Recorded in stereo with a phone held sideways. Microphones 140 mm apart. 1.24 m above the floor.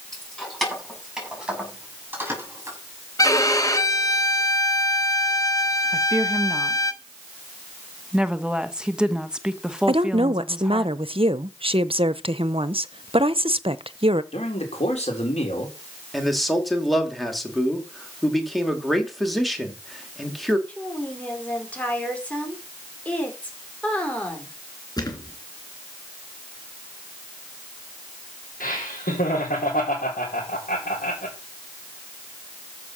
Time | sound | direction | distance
0.1 | keys jangling | 5° left (ahead or behind) | 6.5 m
3.2 | a violin | 25° left (ahead or behind) | 1.0 m
5.9 | a woman speaking | 5° right (ahead or behind) | 1.0 m
9.9 | a woman speaking | 40° right (ahead or behind) | 0.7 m
14.3 | a man speaking | 50° left (ahead or behind) | 4.5 m
16.1 | a man speaking | centre (ahead or behind) | 2.5 m
20.7 | a woman speaking | 10° left (ahead or behind) | 4.5 m
25.0 | a thud | 25° left (ahead or behind) | 3 m
28.6 | laughter | 80° left | 4 m